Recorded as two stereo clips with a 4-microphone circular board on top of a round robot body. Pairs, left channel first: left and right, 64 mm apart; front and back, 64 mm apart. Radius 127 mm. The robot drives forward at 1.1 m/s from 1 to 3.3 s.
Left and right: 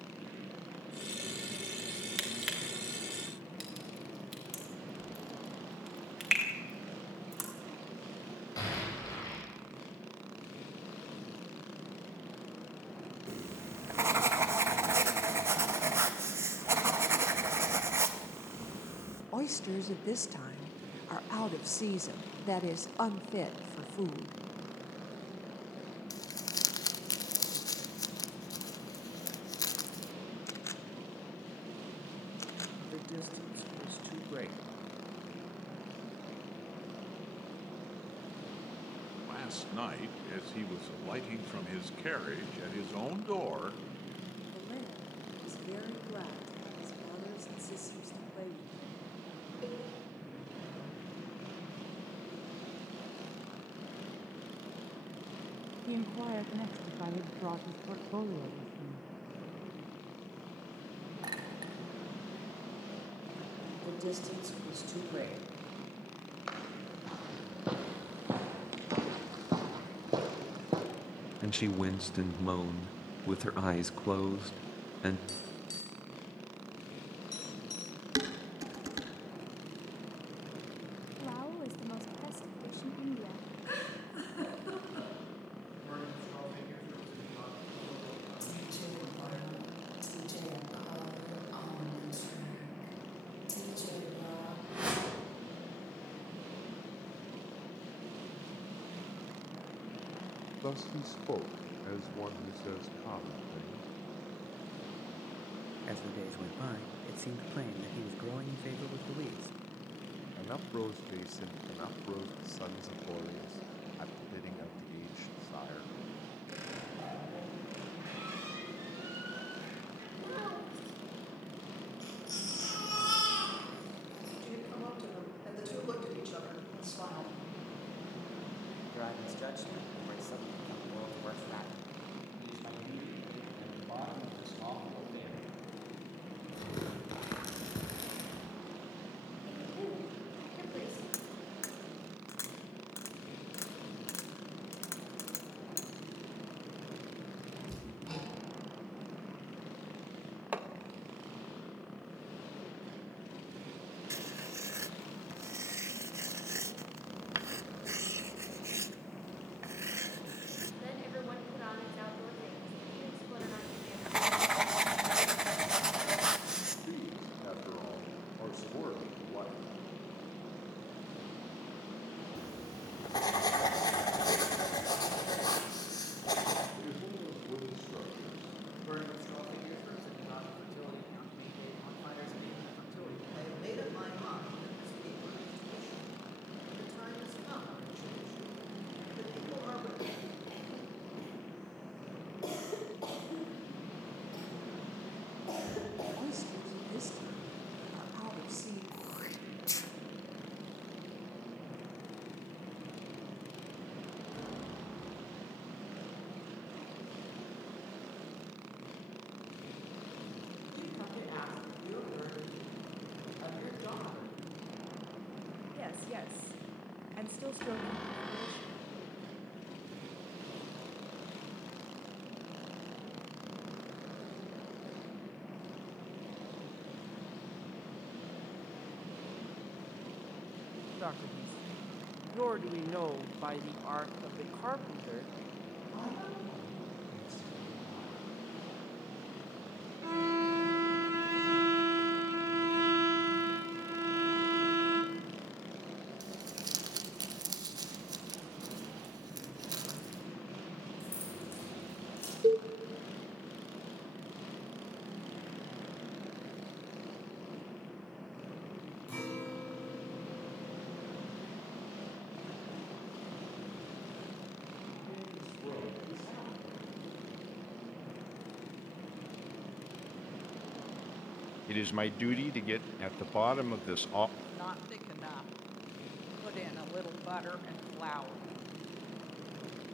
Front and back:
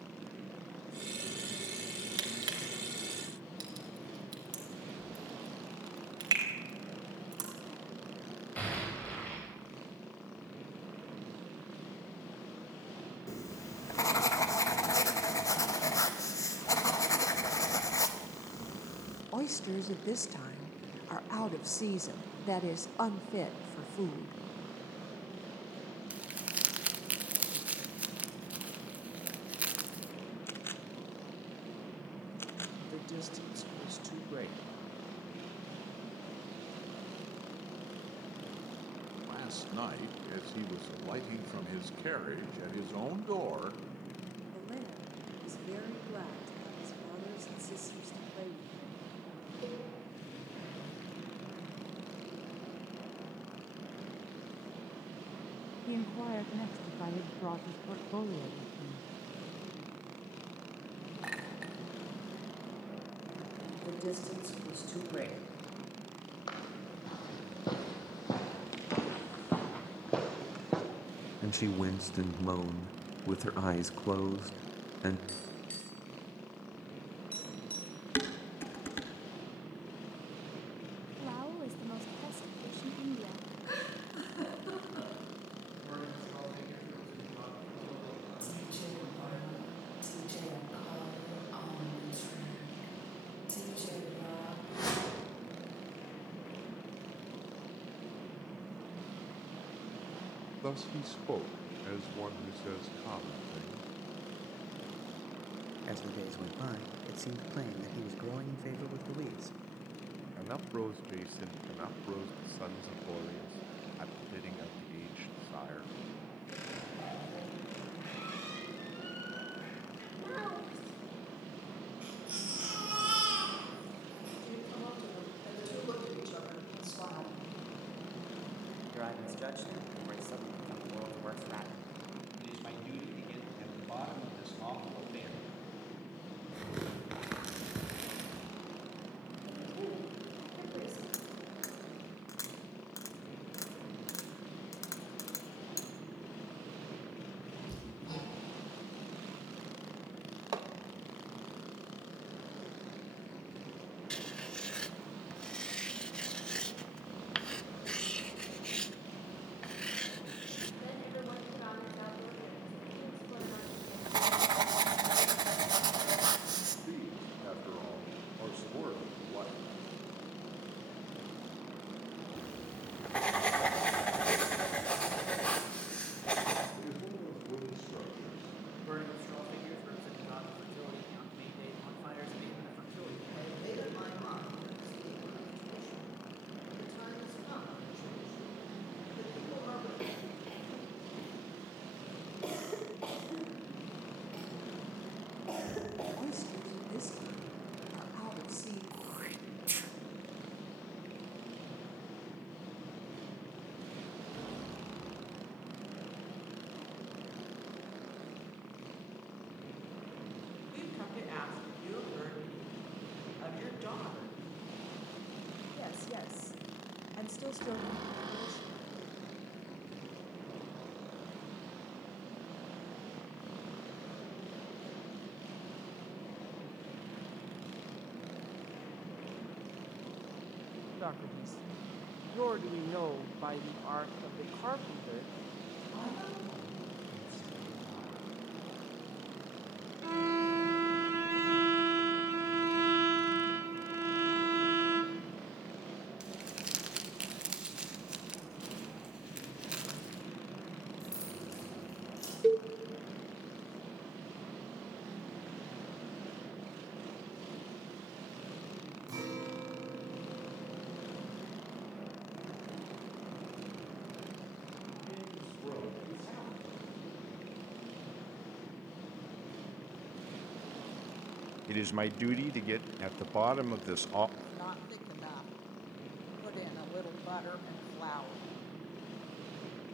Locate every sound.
2.2 s crushing: straight behind, 3 m
8.6 s an explosion: 65° left, 8.5 m
13.3 s writing: 40° right, 0.8 m
19.3 s a woman speaking: 45° left, 0.7 m
26.1 s crumpling: 110° left, 0.9 m
30.5 s a camera shutter: 50° left, 1.1 m
32.8 s a woman speaking: 155° right, 1.4 m
39.3 s a man speaking: 170° right, 1.2 m
44.5 s a woman speaking: 135° left, 2.5 m
49.6 s a cowbell: 165° right, 3.5 m
55.9 s a woman speaking: 50° right, 0.6 m
61.2 s a clink: 105° right, 0.8 m
63.8 s a woman speaking: 55° right, 3 m
66.5 s footsteps: 5° left, 3.5 m; by 70.8 s 85° right, 3.5 m
71.4 s a man speaking: 15° left, 0.9 m
75.3 s tapping: 70° left, 5.5 m
78.2 s dishes clattering: 55° right, 2.0 m
81.2 s a woman speaking: 135° left, 1.1 m
83.7 s a giggle: 40° left, 4.5 m
85.7 s a man speaking: 145° left, 9 m
88.4 s a woman speaking: 70° left, 9.5 m
94.7 s a whoosh: 20° right, 7.5 m
100.6 s a man speaking: 100° left, 1.0 m
105.9 s a man speaking: 145° right, 1.2 m
110.4 s a man speaking: 115° left, 0.9 m
116.5 s a squeak: 45° right, 9 m
120.2 s a child speaking: 100° right, 3 m
122.0 s a baby crying: 110° left, 7 m
124.4 s a woman speaking: 15° left, 7.5 m
128.9 s a man speaking: 125° left, 2.5 m
132.4 s a man speaking: 100° right, 3.5 m
136.5 s tearing paper: 100° left, 3.5 m
139.5 s a woman speaking: 160° left, 5 m
141.1 s cutlery clinking: 40° left, 1.0 m
147.7 s hammering: 5° left, 6 m
150.5 s hammering: 155° right, 1.3 m
154.1 s writing: 75° right, 0.8 m
160.8 s a woman speaking: straight ahead, 5 m
163.4 s writing: 170° right, 0.7 m
166.8 s a man speaking: 125° left, 3 m
172.3 s writing: 70° left, 0.9 m
176.8 s a man speaking: 10° right, 5 m
178.8 s a man speaking: 125° left, 4.5 m
183.3 s a man speaking: 5° right, 8 m
190.0 s a cough: 75° left, 4 m
196.2 s a woman speaking: 50° right, 3.5 m
198.9 s throat clearing: 120° left, 1.1 m
204.3 s an explosion: 25° left, 9.5 m
210.7 s a woman speaking: 80° left, 5 m
215.8 s a woman speaking: 25° right, 1.1 m
217.6 s a cupboard door: 170° left, 1.9 m
231.0 s a man speaking: 150° right, 0.9 m
235.9 s a woman speaking: 60° left, 9.5 m
240.0 s a violin: 135° right, 2.5 m
246.2 s crumpling: 105° right, 1.5 m
251.0 s keys jangling: 35° left, 6 m
252.4 s a cowbell: 85° right, 0.7 m
259.1 s a guitar: 150° left, 7.5 m
264.9 s a man speaking: 55° left, 4 m
271.7 s a man speaking: 155° left, 0.6 m
274.4 s a woman speaking: 15° left, 1.1 m